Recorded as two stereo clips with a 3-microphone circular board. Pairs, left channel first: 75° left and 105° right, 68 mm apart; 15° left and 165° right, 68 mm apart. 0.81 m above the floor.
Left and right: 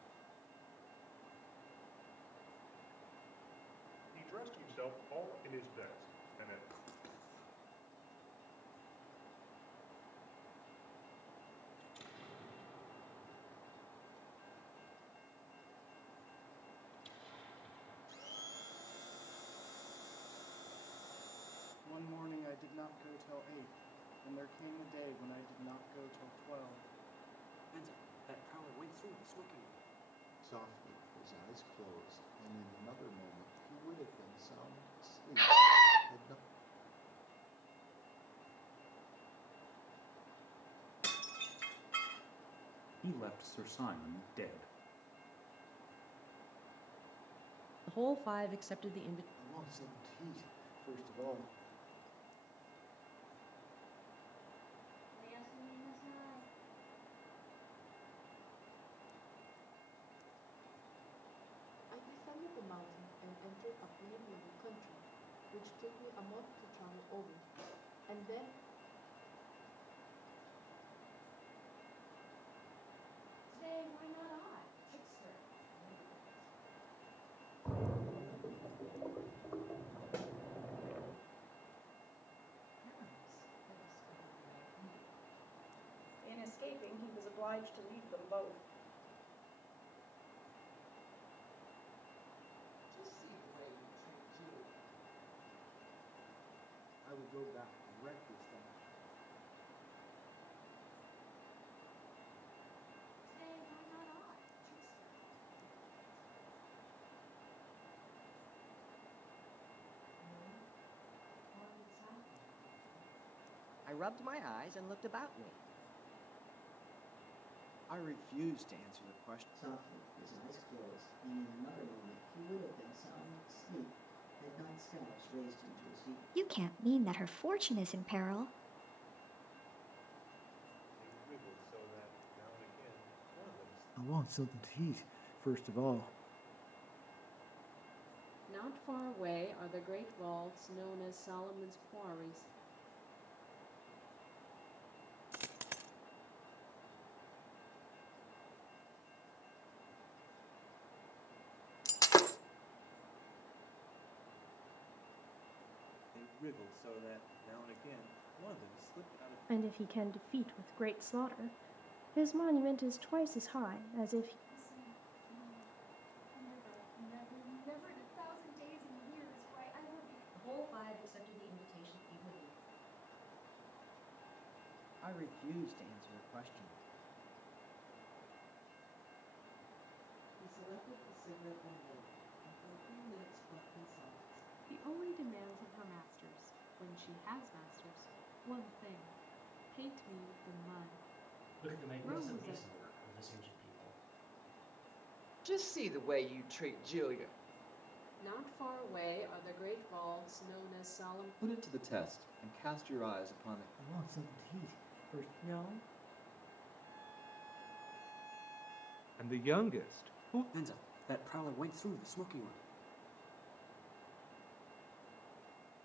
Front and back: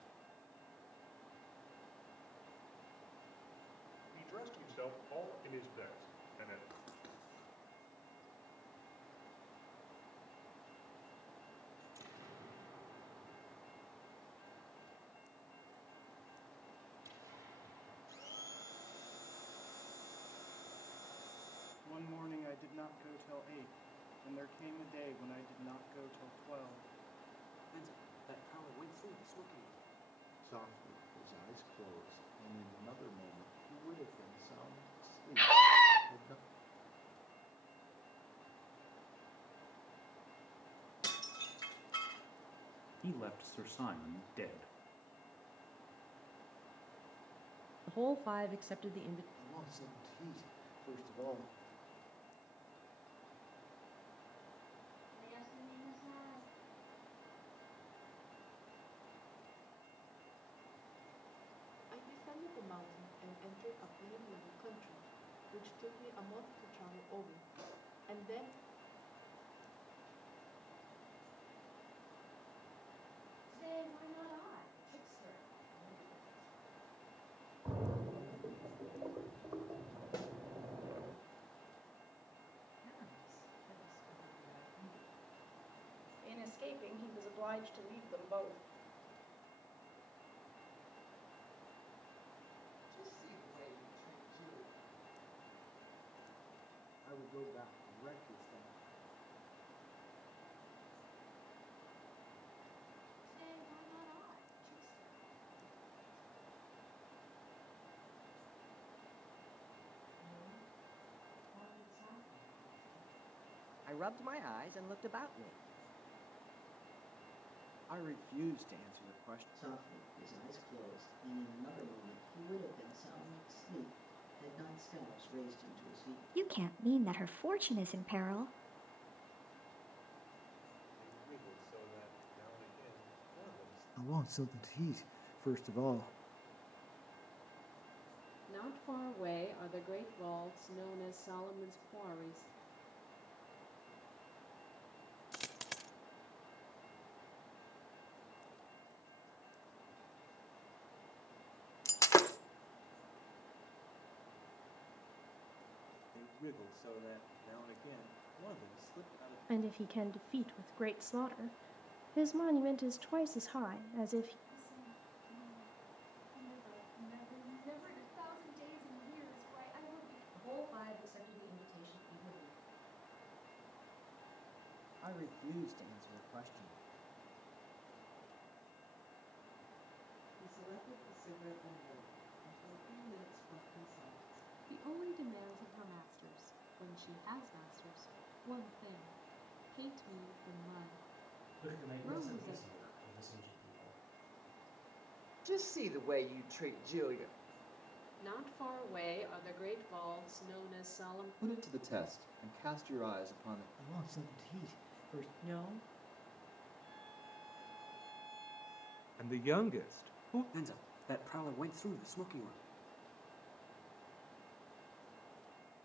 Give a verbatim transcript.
He dressed himself all in his best, and at One morning I did not go till eight, and there came a day when I did not go till twelve. And that prowler went thence looking. Softly, his eyes closed, and in another moment he would have been sound asleep. Had not He left Sir Simon dead. The whole five accepted the invitation. I want some tea, first of all. I descended the mountain and entered a plain level country, which took me a month to travel over, and then Say, why not I? Trickster. In escaping, he was obliged to leave them both. Just see the way he treats you. I will go back directly from it. Say, why not I? Trickster. Why exactly? I rubbed my eyes and looked about me. I refused to answer your question. Softly, his eyes closed, and in another moment he would have been sound asleep had not Scouse raised him to his feet. You can't mean that her fortune is in peril. They wiggled so that now and again one of them. I want something to eat, first of all. Not far away are the great vaults known as Solomon's Quarries. Wriggle so that now and again one of them slipped out of. And if he can defeat with great slaughter, his monument is twice as high as if he. Never, never in a thousand days and years, why I will be. The whole five accepted the invitation eagerly. I refused to answer your question. He selected a cigarette and lit it, and for a few minutes puffed in silence. He only demands of her masters, when she has masters, one thing: paint me the mud. Look at the magnificent work of this ancient people. Just see the way you treat Julia. Not far away are the great vaults known as Solomon. Put it to the test and cast your eyes upon it. I want something to eat first. No. And the youngest, who? Hands up. That prowler went through the smoking room.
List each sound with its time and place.
4.1 s a man speaking: straight ahead, 3.5 m; by 6.6 s 55° left, 3 m
6.7 s writing: 125° left, 4.5 m
11.8 s an explosion: 150° left, 8.5 m
18.1 s a blender: 45° left, 1.9 m
21.8 s a man speaking: 70° left, 1.4 m
27.7 s a man speaking: 10° right, 2.5 m
30.4 s a man speaking: 75° left, 1.8 m
35.4 s a scream: 85° left, 2.5 m
41.0 s dishes clattering: 15° left, 2.5 m
43.0 s a man speaking: 60° left, 1.0 m
47.9 s a woman speaking: 175° left, 0.6 m
49.4 s a man speaking: straight ahead, 2.5 m
55.1 s a woman speaking: 120° left, 9.5 m
61.9 s a woman speaking: 90° left, 2 m
67.5 s a pop: 130° left, 5 m
73.5 s a woman speaking: 120° left, 4 m
77.7 s a splash: 155° left, 2 m
80.1 s a snare drum: 20° left, 2.5 m
82.8 s a woman speaking: 70° left, 5.5 m
86.2 s a woman speaking: 120° left, 3 m
92.9 s a woman speaking: 35° left, 6 m
97.0 s a man speaking: 5° right, 2 m
103.3 s a woman speaking: 120° left, 6 m
110.2 s a woman speaking: 115° left, 5.5 m
113.9 s a man speaking: 150° right, 0.5 m
117.9 s a man speaking: 150° left, 0.9 m
119.5 s a man speaking: 95° left, 9.5 m
126.3 s a woman speaking: 165° right, 0.5 m
131.0 s a man speaking: 5° left, 3 m
134.0 s a man speaking: 35° left, 0.5 m
138.5 s a woman speaking: 20° right, 1.2 m
145.3 s a dropped coin: 70° right, 0.6 m
151.8 s breaking glass: 50° left, 0.7 m
156.1 s a man speaking: 30° left, 1.6 m
159.5 s a woman speaking: 110° right, 0.5 m
164.5 s a woman speaking: 125° left, 6.5 m
170.3 s a woman speaking: 135° left, 8.5 m
175.0 s a man speaking: 165° right, 1.1 m
180.4 s a woman speaking: 75° left, 8 m
184.7 s a woman speaking: 170° right, 1.2 m
191.6 s a man speaking: 145° left, 5.5 m
195.4 s a woman speaking: 170° left, 1.2 m
198.2 s a woman speaking: 90° left, 2.5 m
201.4 s a man speaking: 145° left, 1.1 m
203.8 s a man speaking: 65° right, 1.2 m
205.4 s a woman speaking: 115° left, 1.4 m
206.8 s a violin: 105° left, 5.5 m
209.2 s a man speaking: 35° left, 0.6 m
210.5 s a man speaking: 50° left, 1.2 m